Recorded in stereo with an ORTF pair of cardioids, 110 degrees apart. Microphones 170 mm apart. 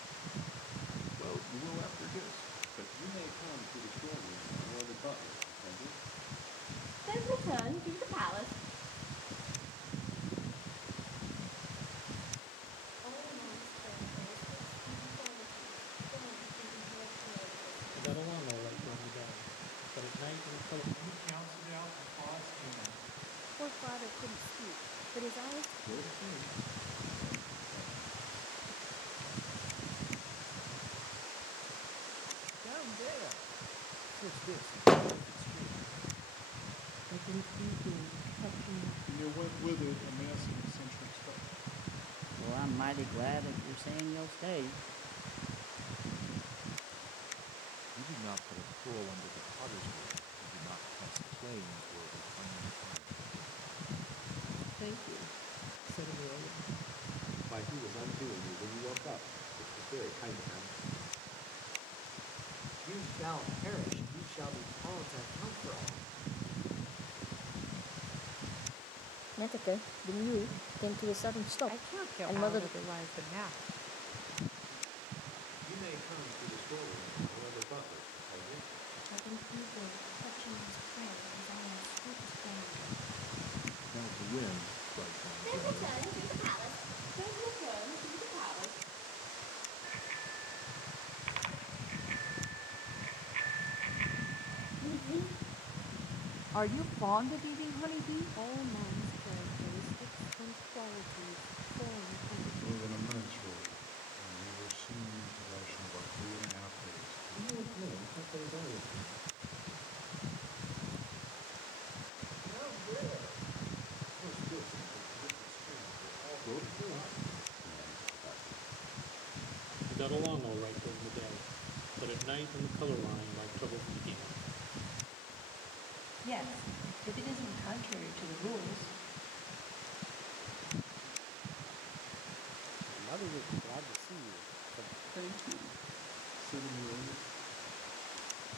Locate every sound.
1.2 s a man speaking: 40° left, 1.3 m; by 2.9 s 5° left, 2 m
3.0 s a man speaking: 40° left, 2.5 m
7.1 s a woman speaking: 10° right, 2.5 m
13.0 s a woman speaking: 45° left, 6.5 m
17.9 s a man speaking: 70° left, 1.4 m
20.9 s a man speaking: 65° right, 8 m
23.6 s a woman speaking: 10° right, 0.5 m
25.8 s a man speaking: 55° left, 1.4 m
32.6 s a man speaking: 45° right, 1.0 m
34.9 s hammering: 5° left, 0.9 m
37.1 s a woman speaking: 55° right, 1.6 m
39.1 s a man speaking: 55° left, 2 m
42.4 s a man speaking: 50° right, 0.9 m
48.0 s a man speaking: 30° right, 0.8 m
54.8 s a woman speaking: 45° left, 1.4 m
57.5 s a man speaking: 5° right, 3 m
62.8 s a man speaking: straight ahead, 3.5 m
69.4 s a woman speaking: 20° left, 0.6 m
71.7 s a woman speaking: 10° right, 0.7 m
75.6 s a man speaking: 65° right, 3.5 m
79.1 s a woman speaking: 70° left, 2.5 m
83.8 s a man speaking: 30° left, 1.4 m
85.5 s a woman speaking: 50° right, 6 m
87.2 s a woman speaking: 30° right, 4 m
89.8 s a bicycle bell: 45° right, 7.5 m
94.8 s a child speaking: 45° left, 1.3 m
96.5 s a woman speaking: 20° left, 0.9 m
98.4 s a woman speaking: 35° left, 0.6 m
102.6 s a man speaking: 5° left, 5 m
107.3 s a man speaking: 20° right, 4.5 m
112.5 s a man speaking: 35° right, 4.5 m
116.4 s a man speaking: 30° left, 2.5 m
119.9 s a man speaking: 45° right, 2.5 m
126.2 s a woman speaking: 10° left, 8.5 m
132.9 s a man speaking: 35° right, 0.5 m
135.2 s a woman speaking: 20° right, 2.5 m